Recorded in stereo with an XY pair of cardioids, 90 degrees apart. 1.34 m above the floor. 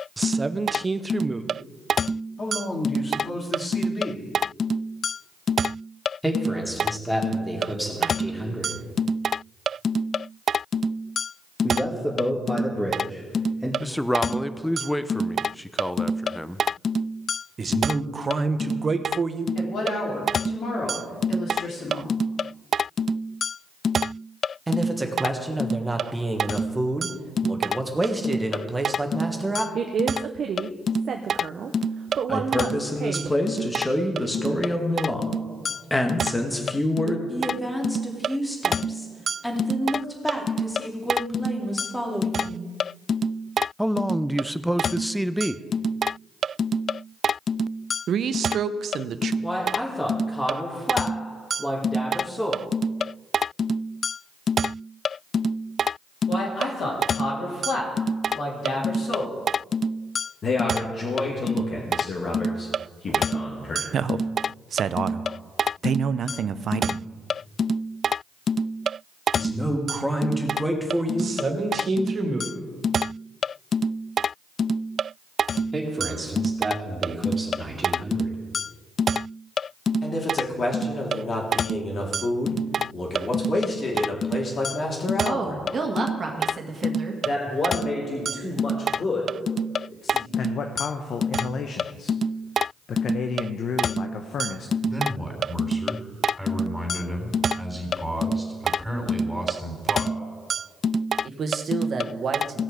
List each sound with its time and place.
0.2 s a man speaking: 20° right, 0.7 m
2.4 s a man speaking: 30° left, 2.5 m
6.2 s a man speaking: 5° left, 2.5 m
11.6 s a man speaking: 5° left, 2.0 m
13.8 s a man speaking: 10° left, 0.6 m
17.6 s a man speaking: 35° right, 1.0 m
19.6 s a woman speaking: 70° left, 3.5 m
24.7 s a man speaking: 15° right, 1.5 m
29.8 s a woman speaking: 60° right, 0.8 m
32.3 s a man speaking: 15° left, 1.5 m
37.3 s a woman speaking: 5° left, 2.5 m
43.8 s a man speaking: straight ahead, 0.6 m
48.1 s a woman speaking: 65° right, 0.7 m
49.4 s a man speaking: 15° left, 2.5 m
56.3 s a man speaking: 70° left, 3.5 m
60.4 s a man speaking: 55° left, 2.0 m
63.9 s a man speaking: 60° right, 0.6 m
69.3 s a man speaking: 5° right, 2 m
71.2 s a man speaking: 55° right, 2 m
75.7 s a man speaking: 25° right, 2.5 m
80.0 s a man speaking: 45° left, 2.5 m
85.2 s a woman speaking: 40° right, 1.7 m
87.2 s a man speaking: 50° left, 3.5 m
90.4 s a man speaking: 65° left, 0.7 m
94.8 s a man speaking: straight ahead, 4 m
101.2 s a man speaking: 50° right, 1.5 m